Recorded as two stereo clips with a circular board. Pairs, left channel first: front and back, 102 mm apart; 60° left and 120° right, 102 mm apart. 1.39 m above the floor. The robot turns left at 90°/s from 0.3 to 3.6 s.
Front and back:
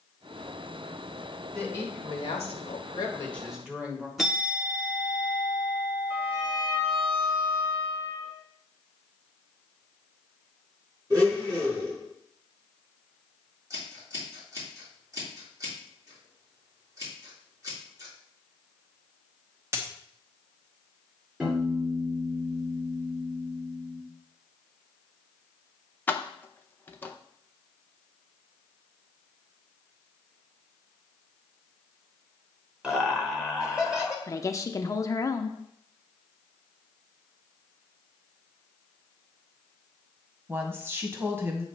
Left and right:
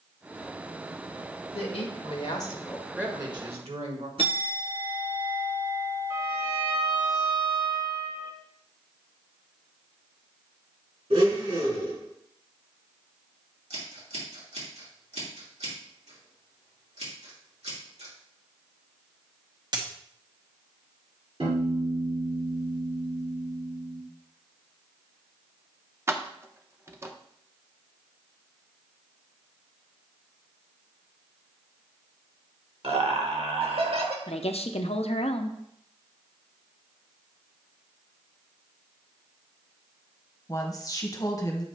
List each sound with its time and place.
1.5 s a woman speaking: 85° left, 1.6 m; by 4.1 s 100° right, 1.6 m
4.2 s a bell: 90° right, 1.3 m
6.1 s a violin: 145° right, 3 m
11.1 s a blender: 125° right, 3.5 m
13.7 s scissors: 125° right, 2.5 m
19.7 s a dropped coin: 130° right, 1.0 m
21.4 s a piano: 105° right, 4 m
26.1 s keys jangling: 65° right, 0.6 m
32.8 s laughter: 100° right, 1.4 m
34.3 s a woman speaking: 60° left, 0.5 m
40.5 s a woman speaking: 115° left, 1.2 m